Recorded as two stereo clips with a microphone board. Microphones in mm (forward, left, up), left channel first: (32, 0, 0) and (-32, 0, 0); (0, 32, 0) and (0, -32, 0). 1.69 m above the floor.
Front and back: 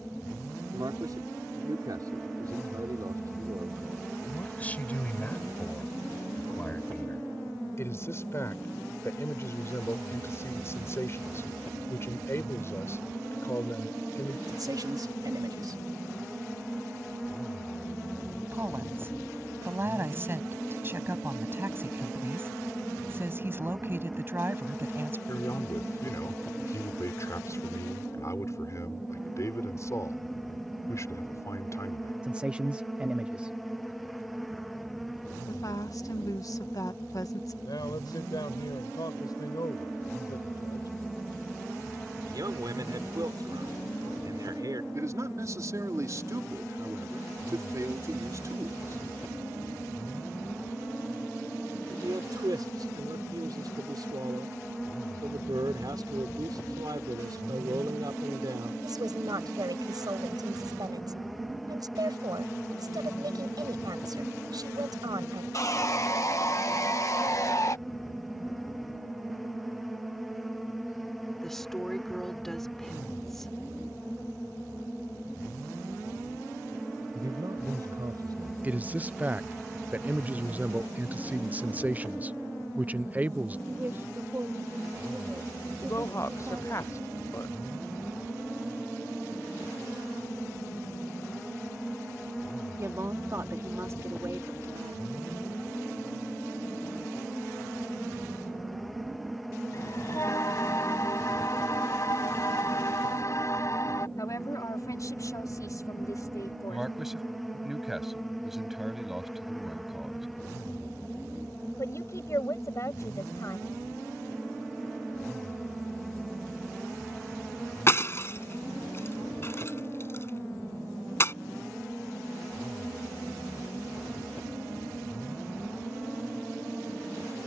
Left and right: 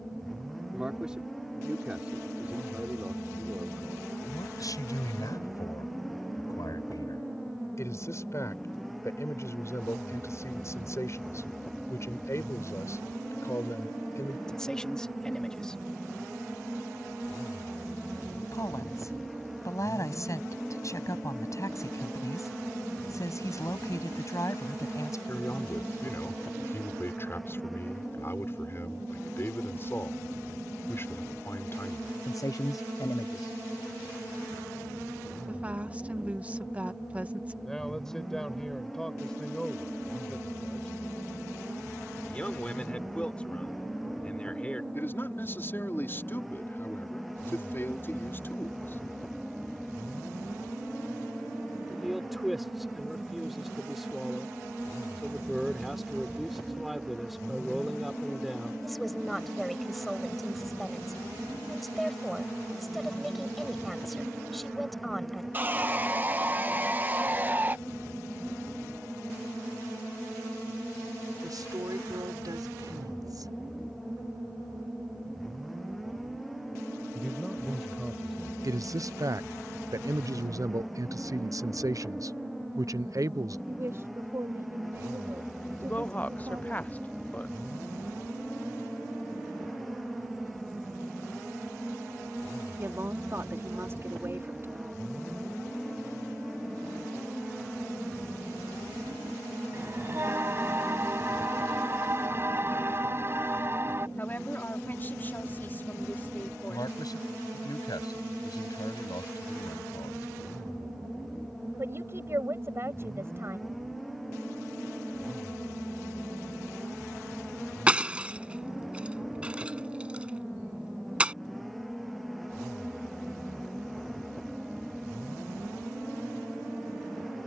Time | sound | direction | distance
0.7 | a man speaking | 170° right | ?
4.2 | a man speaking | 65° left | ?
7.8 | a man speaking | 50° left | ?
14.5 | a man speaking | 170° left | ?
18.5 | a woman speaking | 125° left | ?
25.3 | a man speaking | 40° left | ?
32.2 | a man speaking | 110° left | ?
35.5 | a woman speaking | 25° right | ?
37.6 | a man speaking | 5° left | ?
42.2 | a man speaking | 165° left | ?
44.9 | a man speaking | 145° left | ?
51.9 | a man speaking | straight behind | ?
58.8 | a woman speaking | straight behind | ?
65.5 | sawing | 30° right | ?
71.4 | a woman speaking | 85° right | ?
77.2 | a man speaking | 175° right | ?
78.6 | a man speaking | 115° right | ?
83.7 | a woman speaking | 130° right | ?
85.8 | a woman speaking | 30° left | ?
92.8 | a woman speaking | 140° right | ?
99.7 | a bell | 40° right | ?
104.2 | a woman speaking | 30° left | ?
106.7 | a man speaking | 95° left | ?
111.8 | a woman speaking | 40° right | ?
117.9 | breaking glass | 25° right | ?